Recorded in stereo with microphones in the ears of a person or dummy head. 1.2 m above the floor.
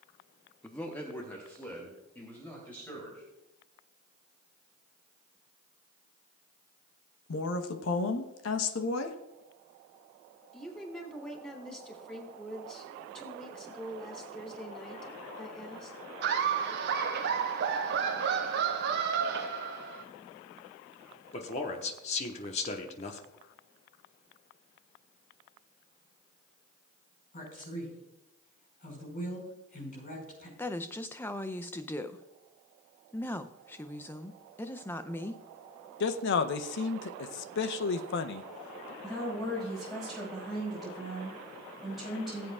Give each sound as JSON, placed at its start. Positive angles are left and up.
{"t": 0.6, "sound": "a man speaking", "side_deg": 10, "distance_m": 0.8}
{"t": 7.3, "sound": "a woman speaking", "side_deg": 75, "distance_m": 1.1}
{"t": 10.5, "sound": "a woman speaking", "side_deg": 5, "distance_m": 3.0}
{"t": 16.2, "sound": "laughter", "side_deg": -65, "distance_m": 1.3}
{"t": 21.3, "sound": "a man speaking", "side_deg": 40, "distance_m": 1.0}
{"t": 27.3, "sound": "a man speaking", "side_deg": 45, "distance_m": 5.5}
{"t": 30.6, "sound": "a woman speaking", "side_deg": 10, "distance_m": 0.5}
{"t": 36.0, "sound": "a man speaking", "side_deg": 65, "distance_m": 0.7}
{"t": 39.0, "sound": "a woman speaking", "side_deg": 0, "distance_m": 6.5}